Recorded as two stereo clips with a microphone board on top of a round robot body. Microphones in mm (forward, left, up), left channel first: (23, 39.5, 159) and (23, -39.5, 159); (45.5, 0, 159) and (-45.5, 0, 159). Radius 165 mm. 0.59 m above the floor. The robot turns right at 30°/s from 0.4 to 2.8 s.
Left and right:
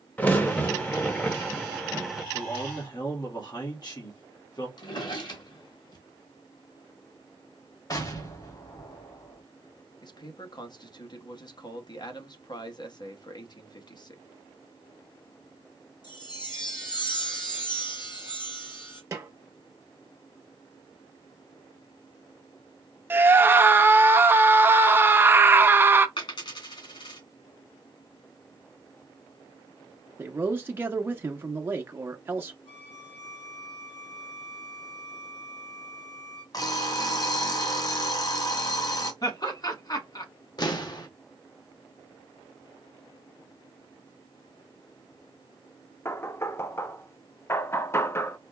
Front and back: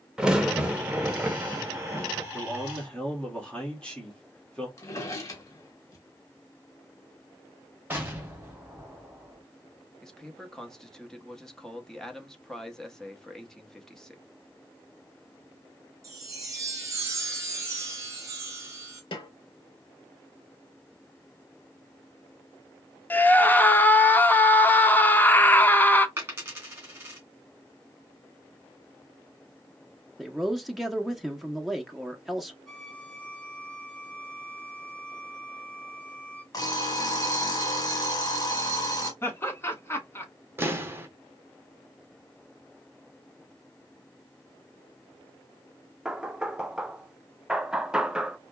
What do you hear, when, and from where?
0.2 s a crack: 110° left, 1.2 m; by 2.2 s 165° left, 1.2 m
2.3 s a man speaking: 65° left, 1.9 m; by 4.7 s 80° left, 1.9 m
4.8 s a drawer: 60° left, 1.4 m
7.9 s an explosion: 115° left, 2 m
10.0 s a man speaking: 85° left, 1.3 m
16.0 s a chime: 125° left, 0.6 m
19.1 s a snare drum: 35° right, 0.8 m
23.1 s a scream: 50° right, 1.0 m
26.2 s a dropped coin: 110° left, 2.5 m
30.2 s a man speaking: 95° right, 1.0 m
32.7 s a violin: 85° left, 2.5 m
36.5 s an alarm clock: 50° left, 1.4 m
39.2 s laughter: 65° left, 2 m
40.6 s an explosion: 115° left, 1.1 m
46.0 s knocking: 105° left, 0.8 m